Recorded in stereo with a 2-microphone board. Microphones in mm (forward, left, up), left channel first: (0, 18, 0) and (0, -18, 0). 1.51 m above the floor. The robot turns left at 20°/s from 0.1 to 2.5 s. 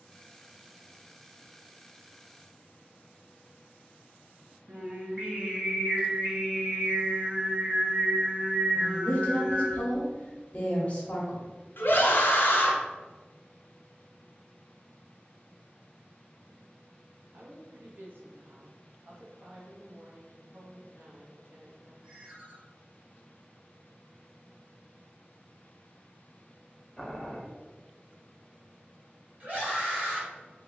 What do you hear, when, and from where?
4.7 s singing: 35° right (ahead or behind), 0.8 m
8.8 s a woman speaking: 35° left (ahead or behind), 0.7 m
11.8 s a scream: 65° left (ahead or behind), 0.8 m
17.3 s a woman speaking: 60° right (ahead or behind), 0.9 m
22.0 s a ringtone: 20° right (ahead or behind), 1.4 m
27.0 s boiling: 5° left (ahead or behind), 0.8 m
29.4 s a scream: 45° right (ahead or behind), 1.1 m